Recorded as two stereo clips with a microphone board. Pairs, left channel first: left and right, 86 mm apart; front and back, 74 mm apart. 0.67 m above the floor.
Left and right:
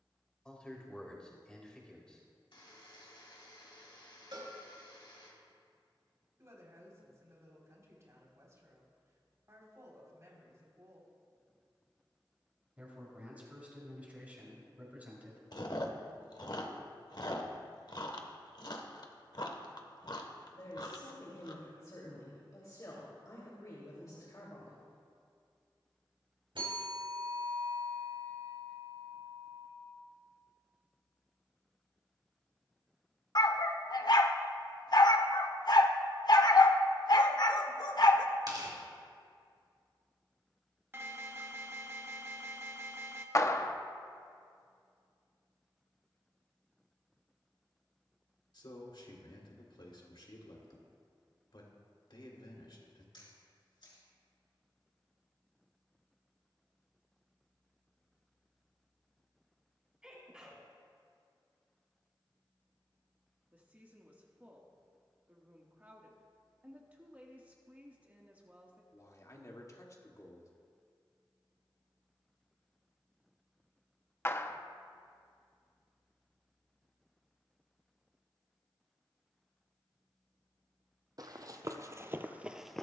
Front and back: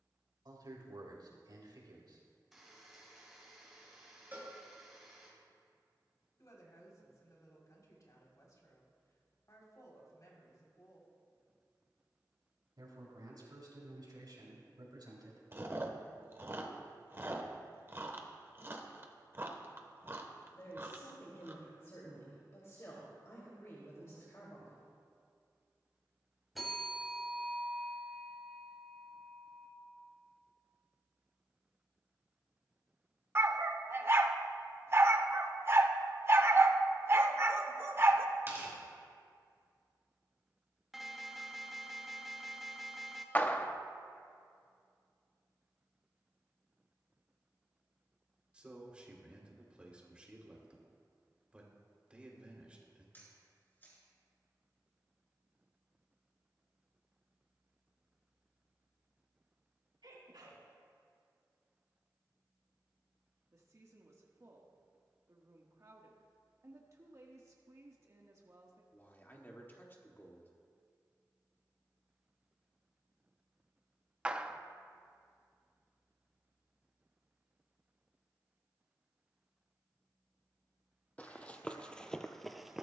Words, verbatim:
altered words and figures. Two other houses in the little country town of Westerham are full of memories of wool. Therefore, Grant's first administration represented There's something in that, certainly, but still, I agree with Missus Carbuncle. So she ran to the place where she had left them, but they had vanished, and The season was full, the room crowded, and the two ladies squeezed in as well as they Why, I never touched the gold.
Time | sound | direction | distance
0.5 | a man speaking | 170° left | 3 m
2.5 | a buzzer | 95° left | 3 m
4.3 | a cowbell | 120° right | 3.5 m
6.4 | a woman speaking | 40° right | 3.5 m
12.8 | a man speaking | 160° right | 4.5 m
15.5 | chewing | 125° left | 1.1 m
20.5 | a woman speaking | 45° left | 2.5 m
26.6 | a bell | 90° right | 4.5 m
33.4 | a dog barking | 125° left | 0.7 m
38.5 | tearing paper | 125° right | 3.5 m
40.9 | an alarm | 100° right | 0.9 m
43.4 | a clap | 55° left | 0.7 m
48.5 | a man speaking | 105° left | 2.5 m
53.1 | a camera shutter | 65° left | 3.5 m
60.0 | a sneeze | 170° right | 5 m
63.5 | a woman speaking | 155° right | 1.2 m
68.9 | a man speaking | 55° left | 1.6 m
74.2 | a clap | 120° left | 0.6 m
81.2 | running footsteps | 65° right | 1.1 m